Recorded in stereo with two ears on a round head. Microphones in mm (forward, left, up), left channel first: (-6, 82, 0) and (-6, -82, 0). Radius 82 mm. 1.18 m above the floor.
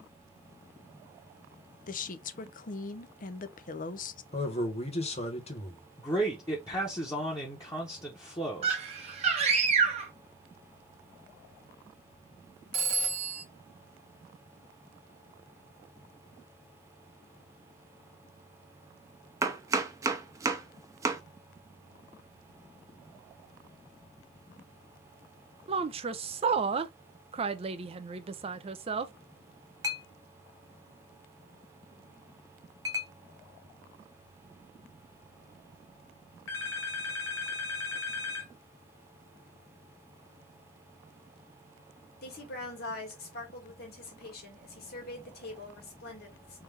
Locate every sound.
1.9 s a woman speaking: 45° left (ahead or behind), 0.5 m
4.3 s a man speaking: 35° left (ahead or behind), 1.2 m
6.0 s a man speaking: 20° left (ahead or behind), 0.8 m
8.6 s a scream: 35° right (ahead or behind), 1.2 m
12.7 s a phone ringing: 85° right, 1.4 m
19.4 s chopping: 15° right (ahead or behind), 0.6 m
25.7 s a woman speaking: 30° right (ahead or behind), 0.6 m
29.8 s a clink: 20° right (ahead or behind), 1.0 m
36.5 s a phone ringing: 75° left (ahead or behind), 1.5 m
42.2 s a woman speaking: 60° left (ahead or behind), 1.9 m